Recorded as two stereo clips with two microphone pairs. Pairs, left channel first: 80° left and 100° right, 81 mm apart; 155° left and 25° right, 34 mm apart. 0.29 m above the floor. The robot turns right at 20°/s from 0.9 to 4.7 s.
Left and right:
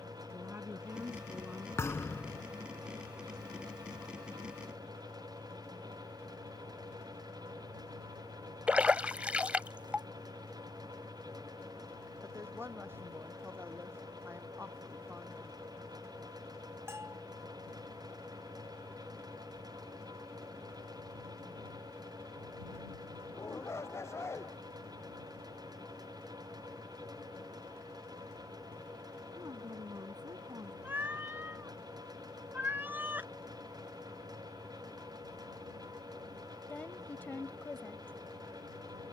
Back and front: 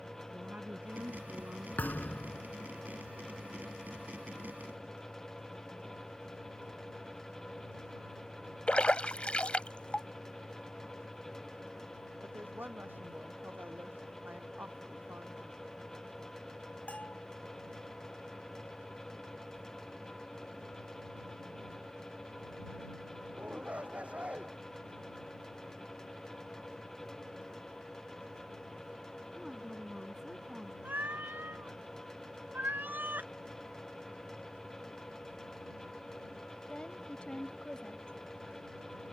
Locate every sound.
0.3 s a woman speaking: 45° right; by 1.7 s 30° right
1.8 s a thud: 130° left; by 2.4 s 145° left
8.7 s a splash: 170° right
12.2 s a woman speaking: 40° right
16.9 s a bell: 160° right
23.3 s a shout: 25° left
29.4 s a woman speaking: 105° right
30.8 s a cat meowing: 35° right
36.7 s a woman speaking: 130° left